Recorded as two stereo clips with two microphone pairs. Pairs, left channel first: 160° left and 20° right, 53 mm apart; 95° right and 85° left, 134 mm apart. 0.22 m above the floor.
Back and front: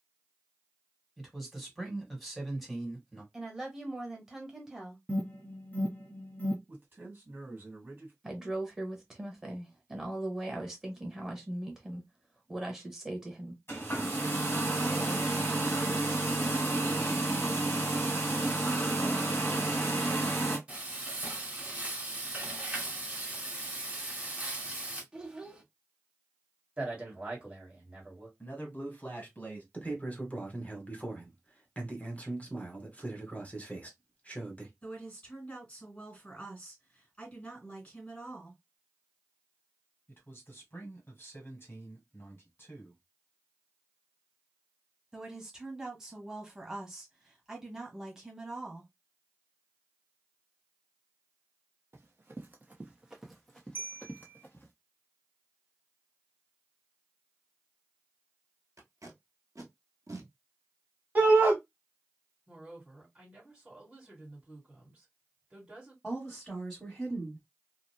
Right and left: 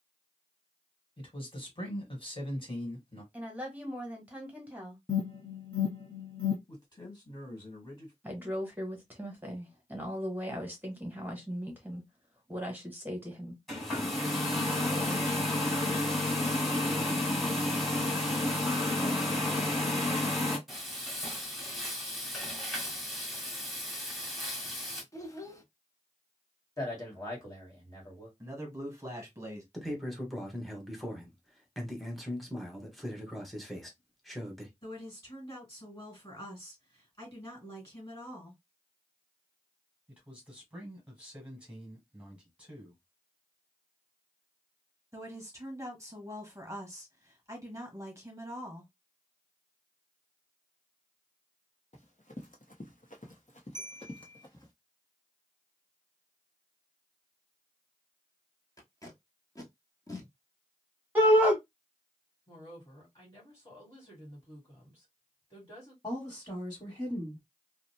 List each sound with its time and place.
1.2 s a man speaking: 110° right, 1.4 m
3.3 s a woman speaking: 30° left, 1.1 m
5.1 s an alarm: 145° right, 1.8 m
6.7 s a man speaking: 50° right, 2.0 m
8.2 s a woman speaking: 35° left, 1.0 m
13.7 s a hair dryer: straight behind, 1.7 m
20.7 s frying: straight ahead, 1.5 m
25.1 s a child speaking: 75° right, 0.7 m
26.8 s a man speaking: 65° right, 1.7 m
28.4 s a man speaking: 135° left, 1.2 m
29.7 s a man speaking: straight behind, 1.0 m
34.8 s a woman speaking: 155° right, 2 m
40.1 s a man speaking: 165° left, 1.7 m
45.1 s a woman speaking: 45° left, 1.1 m
51.9 s running footsteps: 55° right, 0.9 m; by 54.7 s 155° right, 1.1 m
53.8 s a bell: 35° right, 1.4 m
58.8 s tape being pulled: 30° right, 0.9 m
61.1 s a shout: 15° left, 1.3 m
62.5 s a woman speaking: 70° right, 1.7 m
66.0 s a woman speaking: 130° right, 1.3 m